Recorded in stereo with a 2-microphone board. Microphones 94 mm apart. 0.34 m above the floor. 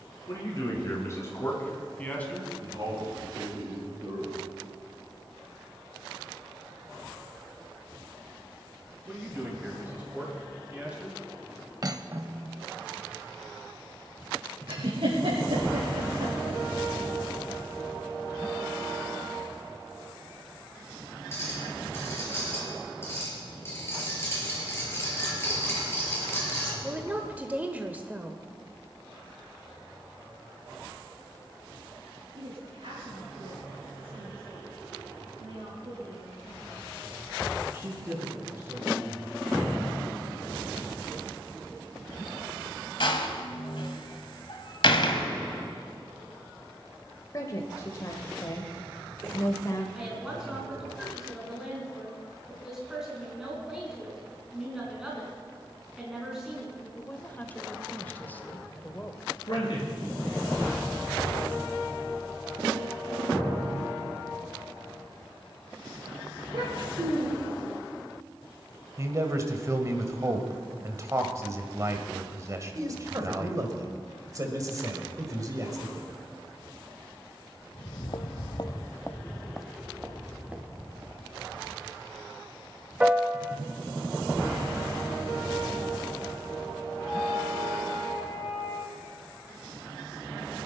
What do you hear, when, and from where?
0.3 s a man speaking: 40° left (ahead or behind), 4 m; by 2.5 s 10° left (ahead or behind), 2.5 m
2.6 s a man speaking: 40° right (ahead or behind), 7 m
9.1 s a man speaking: 15° right (ahead or behind), 3.5 m
11.8 s cutlery clinking: 40° right (ahead or behind), 0.8 m
14.7 s a giggle: 75° right (ahead or behind), 5.5 m
21.3 s a clink: 25° left (ahead or behind), 4.5 m
26.8 s a woman speaking: 15° right (ahead or behind), 0.9 m
32.4 s a woman speaking: 70° right (ahead or behind), 5.5 m
37.6 s a man speaking: 25° right (ahead or behind), 4 m
43.0 s a door slam: 60° left (ahead or behind), 1.4 m
47.3 s a woman speaking: 40° left (ahead or behind), 1.2 m
50.0 s a woman speaking: 5° right (ahead or behind), 4 m
57.0 s a woman speaking: 20° left (ahead or behind), 1.1 m
59.5 s a man speaking: 50° left (ahead or behind), 5 m
66.4 s a child speaking: 55° right (ahead or behind), 6.5 m
69.0 s a man speaking: 30° right (ahead or behind), 1.5 m
72.8 s a man speaking: 35° right (ahead or behind), 1.9 m
77.7 s footsteps: 50° left (ahead or behind), 0.9 m; by 82.0 s 15° right (ahead or behind), 3.5 m
83.0 s a piano: 15° right (ahead or behind), 0.6 m
87.0 s a flute: 10° left (ahead or behind), 6 m